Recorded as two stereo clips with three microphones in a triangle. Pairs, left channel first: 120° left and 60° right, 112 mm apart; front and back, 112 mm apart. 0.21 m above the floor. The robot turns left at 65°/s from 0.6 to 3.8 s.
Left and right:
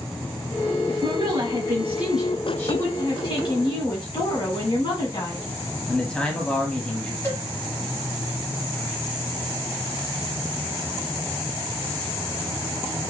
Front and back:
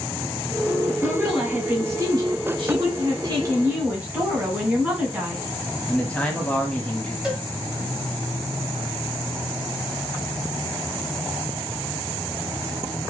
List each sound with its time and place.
0.9 s a woman speaking: 60° right, 1.7 m; by 5.5 s 110° left, 1.7 m
5.9 s a man speaking: 60° left, 1.0 m
7.2 s a cowbell: 105° left, 1.5 m